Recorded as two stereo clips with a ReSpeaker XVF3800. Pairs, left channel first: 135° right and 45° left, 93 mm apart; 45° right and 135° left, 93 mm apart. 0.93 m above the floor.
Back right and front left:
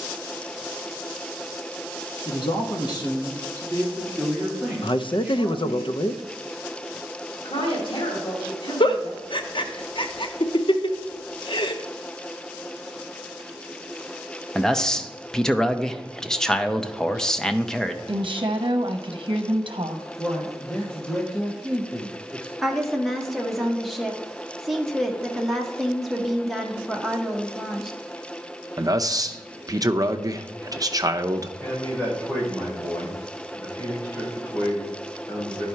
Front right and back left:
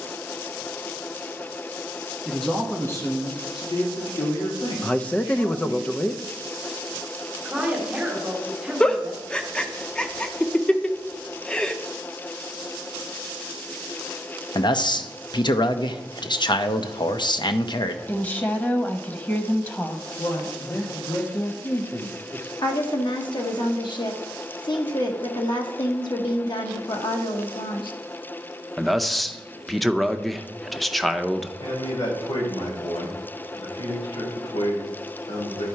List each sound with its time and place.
2.2 s a man speaking: 135° right, 1.7 m; by 5.8 s 35° right, 4.5 m
4.8 s a man speaking: 120° right, 0.5 m
7.4 s a woman speaking: 140° right, 2.5 m
8.8 s a giggle: 125° right, 0.6 m
14.6 s a man speaking: 55° right, 0.6 m
18.1 s a woman speaking: 25° left, 0.8 m
20.2 s a man speaking: 60° right, 1.1 m
22.6 s a woman speaking: 45° right, 1.1 m
28.8 s a man speaking: 45° left, 0.5 m
31.6 s a man speaking: 65° right, 3.5 m